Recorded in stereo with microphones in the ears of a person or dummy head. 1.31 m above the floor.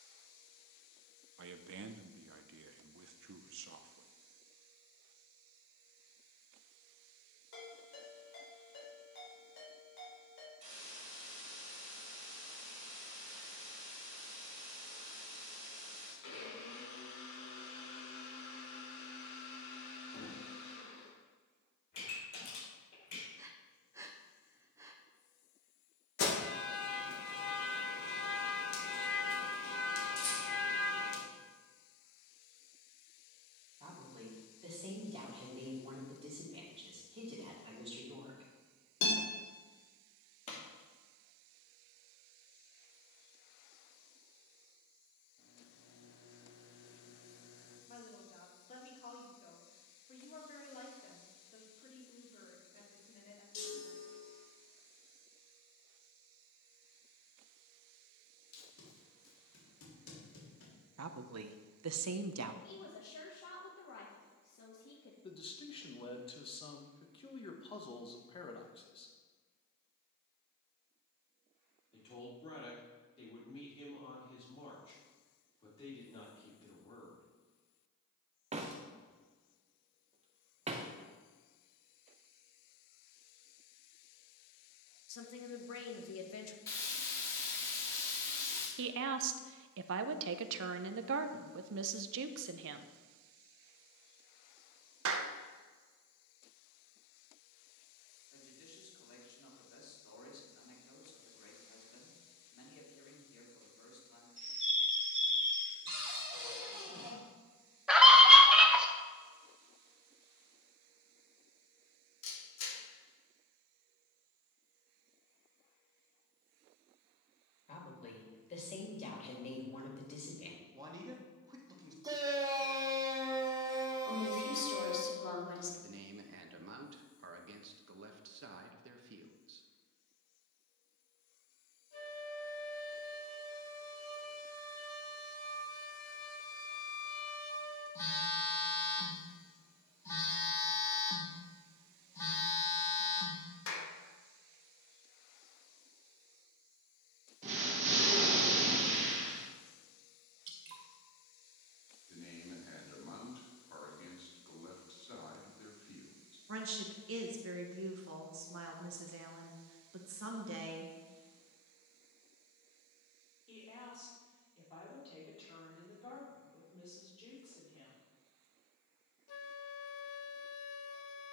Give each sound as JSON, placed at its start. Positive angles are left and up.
{"t": 1.4, "sound": "a man speaking", "side_deg": -75, "distance_m": 0.6}
{"t": 7.5, "sound": "a ringtone", "side_deg": 55, "distance_m": 3.5}
{"t": 10.6, "sound": "a hiss", "side_deg": -45, "distance_m": 2.0}
{"t": 16.2, "sound": "a blender", "side_deg": 75, "distance_m": 4.5}
{"t": 20.1, "sound": "a gunshot", "side_deg": 65, "distance_m": 2.5}
{"t": 21.9, "sound": "a pop", "side_deg": 45, "distance_m": 3.5}
{"t": 23.4, "sound": "breathing", "side_deg": -20, "distance_m": 0.6}
{"t": 26.2, "sound": "an alarm", "side_deg": 65, "distance_m": 2.5}
{"t": 30.2, "sound": "a rattle", "side_deg": 55, "distance_m": 3.5}
{"t": 33.8, "sound": "a woman speaking", "side_deg": -35, "distance_m": 2.5}
{"t": 39.0, "sound": "a guitar", "side_deg": 80, "distance_m": 3.5}
{"t": 40.5, "sound": "a pop", "side_deg": 30, "distance_m": 2.0}
{"t": 45.4, "sound": "a microwave", "side_deg": 25, "distance_m": 2.0}
{"t": 47.9, "sound": "a woman speaking", "side_deg": 45, "distance_m": 2.0}
{"t": 53.5, "sound": "a chime", "side_deg": 70, "distance_m": 3.5}
{"t": 58.5, "sound": "tape being pulled", "side_deg": 85, "distance_m": 3.5}
{"t": 61.0, "sound": "a woman speaking", "side_deg": -85, "distance_m": 0.7}
{"t": 62.6, "sound": "a woman speaking", "side_deg": 65, "distance_m": 1.4}
{"t": 65.2, "sound": "a man speaking", "side_deg": 20, "distance_m": 1.0}
{"t": 71.9, "sound": "a man speaking", "side_deg": 25, "distance_m": 3.0}
{"t": 78.5, "sound": "a door slam", "side_deg": -40, "distance_m": 0.8}
{"t": 85.1, "sound": "a woman speaking", "side_deg": 80, "distance_m": 1.5}
{"t": 86.7, "sound": "frying", "side_deg": 20, "distance_m": 1.3}
{"t": 88.8, "sound": "a woman speaking", "side_deg": -60, "distance_m": 0.6}
{"t": 95.0, "sound": "a clap", "side_deg": -80, "distance_m": 0.7}
{"t": 98.3, "sound": "a man speaking", "side_deg": 75, "distance_m": 3.5}
{"t": 104.4, "sound": "a bird", "side_deg": -40, "distance_m": 2.0}
{"t": 105.8, "sound": "a cupboard door", "side_deg": -30, "distance_m": 3.0}
{"t": 107.9, "sound": "a scream", "side_deg": -5, "distance_m": 0.7}
{"t": 112.2, "sound": "a camera shutter", "side_deg": 75, "distance_m": 4.0}
{"t": 117.7, "sound": "a woman speaking", "side_deg": 45, "distance_m": 2.5}
{"t": 120.7, "sound": "a man speaking", "side_deg": -15, "distance_m": 1.8}
{"t": 122.0, "sound": "a shout", "side_deg": -15, "distance_m": 1.3}
{"t": 124.0, "sound": "a woman speaking", "side_deg": 75, "distance_m": 4.0}
{"t": 125.8, "sound": "a man speaking", "side_deg": -60, "distance_m": 0.9}
{"t": 131.9, "sound": "a flute", "side_deg": 80, "distance_m": 4.0}
{"t": 137.9, "sound": "a phone buzzing", "side_deg": 10, "distance_m": 1.7}
{"t": 143.7, "sound": "a clap", "side_deg": 75, "distance_m": 1.7}
{"t": 147.4, "sound": "an explosion", "side_deg": -30, "distance_m": 1.9}
{"t": 150.5, "sound": "dripping", "side_deg": -55, "distance_m": 1.9}
{"t": 152.1, "sound": "a man speaking", "side_deg": 55, "distance_m": 2.5}
{"t": 156.5, "sound": "a woman speaking", "side_deg": -70, "distance_m": 1.3}
{"t": 163.5, "sound": "a woman speaking", "side_deg": 25, "distance_m": 3.5}
{"t": 169.3, "sound": "a flute", "side_deg": 80, "distance_m": 0.6}